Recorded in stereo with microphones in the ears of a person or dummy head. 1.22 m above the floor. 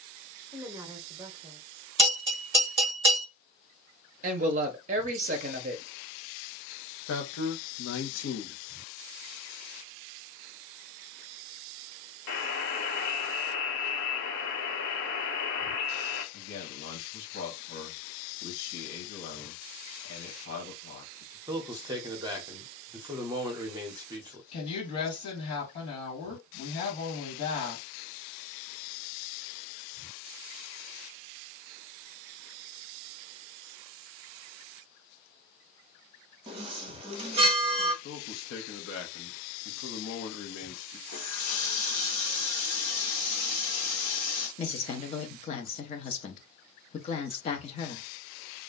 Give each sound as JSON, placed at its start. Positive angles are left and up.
{"t": 0.5, "sound": "a woman speaking", "side_deg": -20, "distance_m": 0.9}
{"t": 2.0, "sound": "a bell", "side_deg": -30, "distance_m": 0.8}
{"t": 4.2, "sound": "a woman speaking", "side_deg": -40, "distance_m": 0.5}
{"t": 7.1, "sound": "a man speaking", "side_deg": 65, "distance_m": 0.7}
{"t": 12.3, "sound": "a buzzer", "side_deg": 70, "distance_m": 1.1}
{"t": 16.3, "sound": "a man speaking", "side_deg": 75, "distance_m": 1.5}
{"t": 21.5, "sound": "a man speaking", "side_deg": -20, "distance_m": 0.8}
{"t": 24.5, "sound": "a woman speaking", "side_deg": 40, "distance_m": 1.6}
{"t": 36.5, "sound": "a chime", "side_deg": -30, "distance_m": 0.7}
{"t": 38.0, "sound": "a man speaking", "side_deg": 60, "distance_m": 0.9}
{"t": 41.1, "sound": "a running tap", "side_deg": 40, "distance_m": 0.8}
{"t": 44.6, "sound": "a woman speaking", "side_deg": 30, "distance_m": 0.6}